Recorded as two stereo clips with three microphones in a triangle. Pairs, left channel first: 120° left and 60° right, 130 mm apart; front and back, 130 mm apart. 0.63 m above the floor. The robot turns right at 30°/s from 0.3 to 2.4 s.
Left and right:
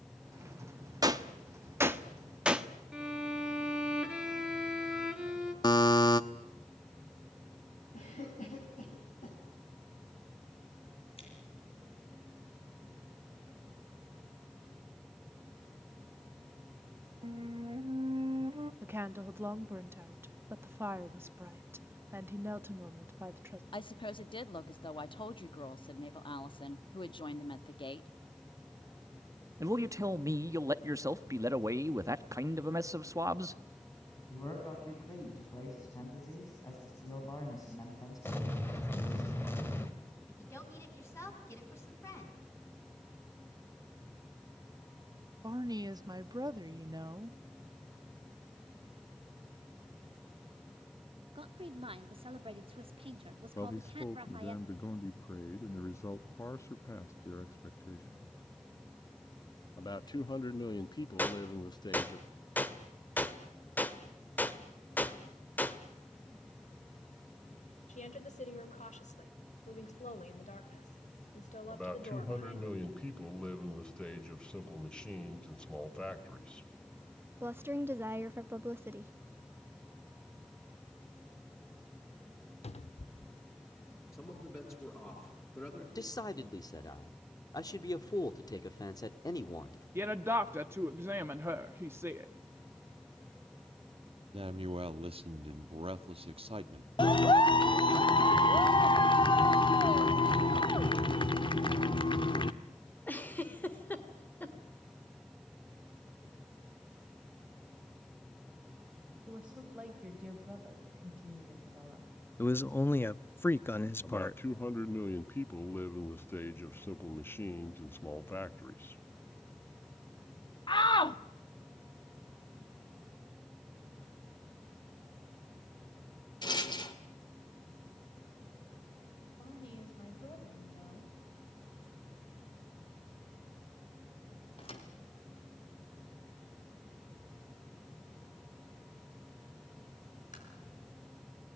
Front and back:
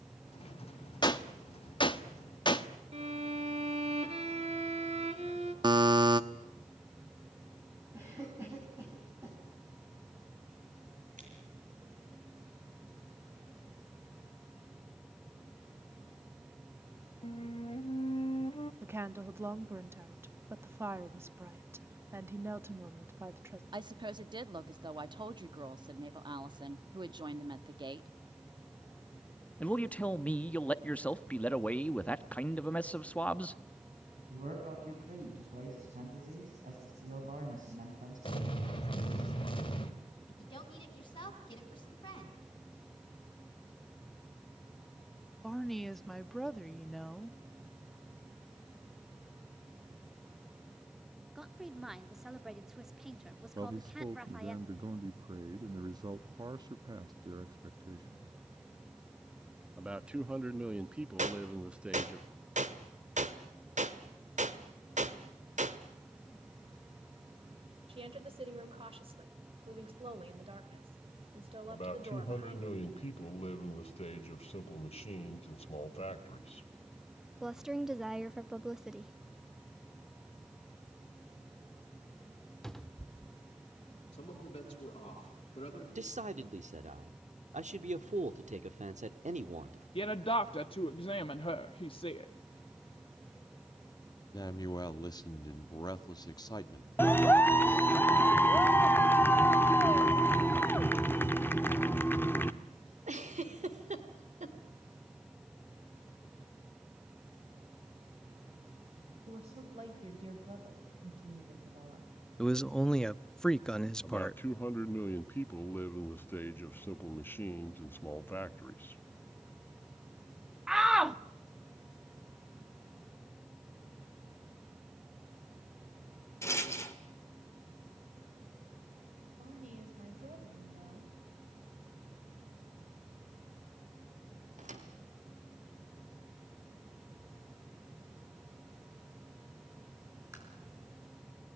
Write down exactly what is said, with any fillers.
The candle had long burnt out, but the fire was bright, and he knelt a moment by the trip. I suppose it did look as though I told you girls, said Mabel Allison, who had joined them at the gate. And will you tell me you'll let yourself be led away with that kind of a mess of swabs? You were utterly free to waste tendencies as to your violence in that place. If you don't need it yourself, get it for some friends. Barney is my brother, you know. Gottfried Mind, the celebrated Swiss painter, was called the Count Raphael. Madame de Gondi prayed, and the result far surpassed their expectations. About two hundred million people live in the stage of... She entered the sitting room cautiously, moving slowly in the darkness, and stole up About to the door. About two hundred million people live in the stage of simple machines and small factories. Blustering desire for publicity. Some of the bets were off, but others... Decidedly, said I. I should be a fool to take offense at anyone. Get a doctor to examine her, he said. Samuel listened in breathless excitement. It was so like your dear brother, continued Isabella. It was only a freak on his part. About two hundred million people live in the stage of simple machines and small factories. Ow! Barney is my brother, Mom.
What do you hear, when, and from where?
1.0 s a gunshot: 25° right, 1.3 m; by 2.7 s 20° left, 1.3 m
2.9 s a violin: 145° right, 2.5 m
5.6 s a buzzer: 155° left, 1.0 m
7.9 s a cough: 110° left, 6 m
11.2 s scissors: 165° left, 8.5 m
17.2 s a flute: 25° right, 0.7 m
18.8 s a woman speaking: 120° right, 0.9 m
23.7 s a woman speaking: 145° left, 1.0 m
29.6 s a man speaking: 60° right, 0.9 m
34.3 s a man speaking: 175° right, 6 m
38.2 s an explosion: 50° left, 2.5 m
40.3 s a woman speaking: 50° left, 6 m
45.4 s a woman speaking: 85° right, 0.7 m
51.4 s a woman speaking: 95° right, 1.4 m
53.5 s a man speaking: 170° left, 0.7 m
59.8 s a man speaking: 105° left, 0.7 m
61.2 s a gunshot: 165° right, 1.6 m
67.9 s a woman speaking: 135° left, 3 m
71.7 s a man speaking: 40° left, 3 m
77.4 s a woman speaking: 100° right, 0.5 m
82.6 s a cupboard door: 85° left, 0.6 m
84.1 s a man speaking: 50° left, 8.5 m
86.0 s a man speaking: straight behind, 1.4 m
90.0 s a woman speaking: straight ahead, 0.8 m
94.3 s a man speaking: 45° right, 0.8 m
97.0 s a clap: 75° left, 1.0 m
103.1 s a giggle: 165° right, 2 m
109.3 s a woman speaking: 140° right, 3.5 m
112.4 s a man speaking: 75° left, 0.5 m
114.0 s a man speaking: 60° left, 0.8 m
120.7 s a shout: 95° left, 0.8 m
126.4 s a rattle: 70° left, 2 m
129.4 s a woman speaking: 170° left, 4 m
134.6 s a thud: 165° left, 3 m
140.3 s tapping: 110° left, 7 m